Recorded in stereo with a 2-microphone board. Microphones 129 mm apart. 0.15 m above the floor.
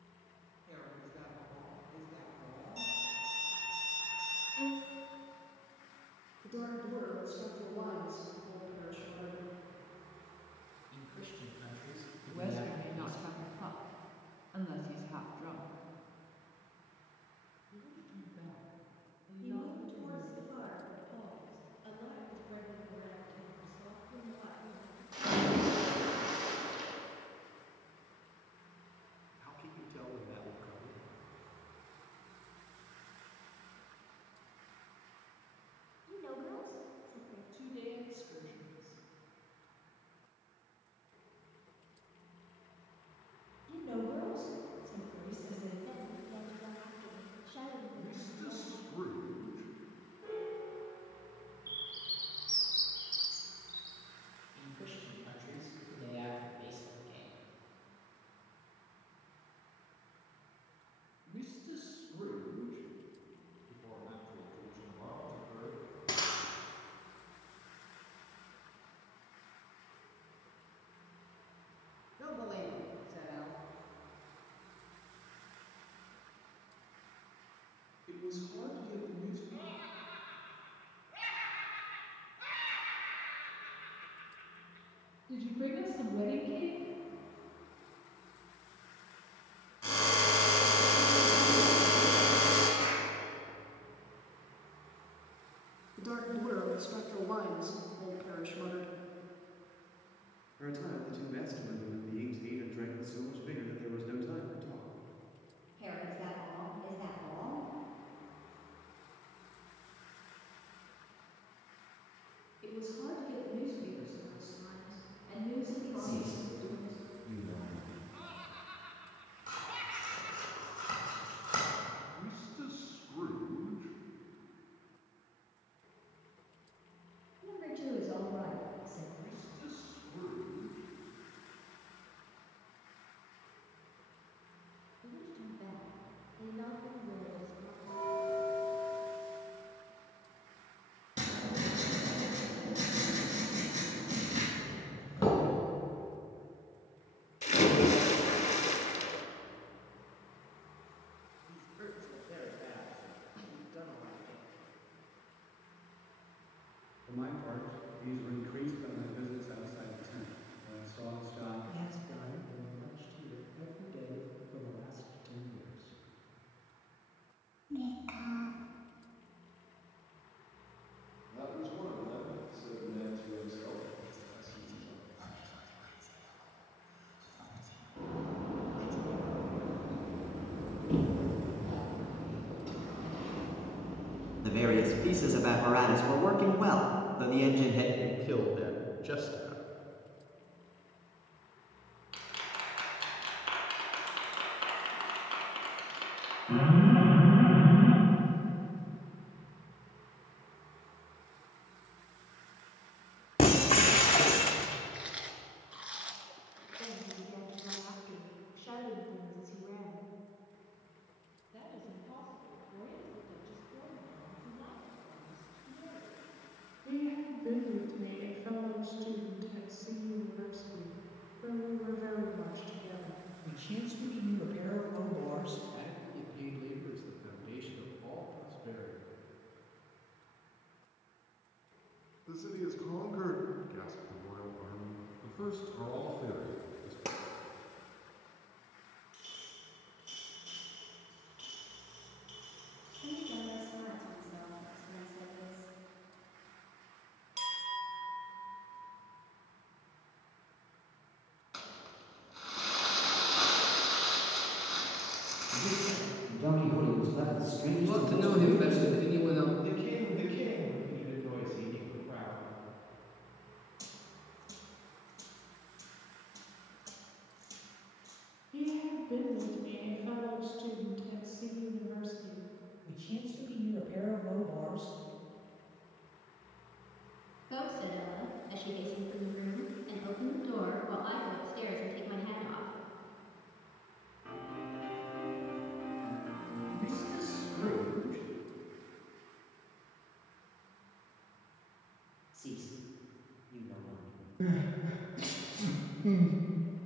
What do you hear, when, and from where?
0.7 s a woman speaking: 25° right (ahead or behind), 1.7 m
2.8 s an alarm clock: 55° right (ahead or behind), 3 m
4.6 s a violin: 30° left (ahead or behind), 0.6 m
6.4 s a woman speaking: 50° right (ahead or behind), 2.5 m
10.9 s a man speaking: 15° left (ahead or behind), 1.4 m
12.3 s a woman speaking: 20° right (ahead or behind), 1.1 m
17.7 s a woman speaking: 10° right (ahead or behind), 1.6 m
19.4 s a woman speaking: 45° right (ahead or behind), 1.8 m
25.1 s a splash: 30° right (ahead or behind), 1.5 m
29.4 s a man speaking: 15° left (ahead or behind), 1.1 m
36.1 s a woman speaking: 15° left (ahead or behind), 1.1 m
37.5 s a woman speaking: 50° right (ahead or behind), 2 m
43.7 s a woman speaking: 45° right (ahead or behind), 2.5 m
45.9 s a woman speaking: 25° right (ahead or behind), 1.4 m
48.0 s a man speaking: 20° left (ahead or behind), 1.1 m
50.2 s a piano: 25° right (ahead or behind), 1.8 m
51.7 s a bird: 25° right (ahead or behind), 0.7 m
54.5 s a man speaking: 55° right (ahead or behind), 3 m
61.3 s a man speaking: 50° right (ahead or behind), 1.9 m
63.7 s a man speaking: 20° right (ahead or behind), 1.6 m
66.1 s breaking glass: 30° left (ahead or behind), 0.9 m
72.2 s a man speaking: 25° right (ahead or behind), 1.7 m
78.1 s a woman speaking: 30° right (ahead or behind), 2 m
79.5 s laughter: 20° right (ahead or behind), 2 m
85.3 s a woman speaking: 40° right (ahead or behind), 1.3 m
89.8 s a drill: 20° left (ahead or behind), 1.3 m
92.8 s a clap: 40° left (ahead or behind), 1.3 m
96.0 s a woman speaking: 10° right (ahead or behind), 1.0 m
100.6 s a man speaking: 5° left (ahead or behind), 2.5 m
105.8 s a woman speaking: 25° right (ahead or behind), 1.6 m
112.6 s a woman speaking: 10° left (ahead or behind), 1.5 m
116.0 s a man speaking: 25° left (ahead or behind), 3 m
118.1 s laughter: 10° right (ahead or behind), 1.0 m
119.5 s scissors: 80° right, 2.5 m
122.1 s a man speaking: 15° right (ahead or behind), 1.0 m
127.4 s a woman speaking: 10° right (ahead or behind), 1.7 m
129.1 s a man speaking: 60° right (ahead or behind), 2.5 m
135.0 s a woman speaking: 30° right (ahead or behind), 2 m
137.9 s a bell: 40° left (ahead or behind), 1.5 m
141.2 s writing: 60° right (ahead or behind), 1.4 m
144.6 s a doorbell: 25° left (ahead or behind), 1.7 m
147.4 s a splash: 60° left (ahead or behind), 0.5 m
151.5 s a man speaking: 25° right (ahead or behind), 1.4 m
153.3 s a snare drum: 10° right (ahead or behind), 1.0 m
157.1 s a man speaking: 20° right (ahead or behind), 2.0 m
161.7 s a man speaking: 25° right (ahead or behind), 1.2 m
167.7 s a child speaking: 20° right (ahead or behind), 0.6 m
171.3 s a man speaking: centre (ahead or behind), 3 m
174.0 s whispering: 25° right (ahead or behind), 1.3 m
178.0 s a door slam: 60° right (ahead or behind), 2 m
184.4 s a man speaking: 15° right (ahead or behind), 1.1 m
188.0 s a man speaking: 5° right (ahead or behind), 1.2 m
192.1 s a clap: 40° right (ahead or behind), 1.5 m
196.5 s an alarm: 15° right (ahead or behind), 2.5 m
203.4 s breaking glass: 45° left (ahead or behind), 0.8 m
204.9 s chewing: 10° right (ahead or behind), 0.6 m
206.8 s a woman speaking: 20° left (ahead or behind), 1.2 m
211.5 s a woman speaking: 30° right (ahead or behind), 2.5 m
216.8 s a woman speaking: 25° right (ahead or behind), 1.7 m
223.4 s a man speaking: 60° right (ahead or behind), 1.9 m
225.7 s a man speaking: 45° right (ahead or behind), 1.3 m
232.3 s a man speaking: 25° left (ahead or behind), 1.1 m
235.2 s a man speaking: 35° left (ahead or behind), 1.2 m
237.1 s tapping: 65° right (ahead or behind), 1.2 m
239.1 s a clink: 70° right (ahead or behind), 3 m
243.0 s a woman speaking: 40° right (ahead or behind), 2.5 m
247.4 s a clink: 55° right (ahead or behind), 2 m
251.5 s crumpling: centre (ahead or behind), 1.3 m
255.5 s a man speaking: 55° right (ahead or behind), 3 m
257.8 s a man speaking: centre (ahead or behind), 1.3 m
259.6 s a woman speaking: 55° right (ahead or behind), 2.5 m
263.8 s a dropped coin: 25° right (ahead or behind), 1.3 m
268.5 s a woman speaking: 45° right (ahead or behind), 2.0 m
272.9 s a man speaking: 25° right (ahead or behind), 2.5 m
277.5 s a woman speaking: 35° left (ahead or behind), 1.6 m
284.2 s a piano: 15° right (ahead or behind), 1.6 m
286.7 s a man speaking: 20° right (ahead or behind), 2.5 m
292.3 s a man speaking: centre (ahead or behind), 3 m
294.4 s crying: 75° right (ahead or behind), 1.2 m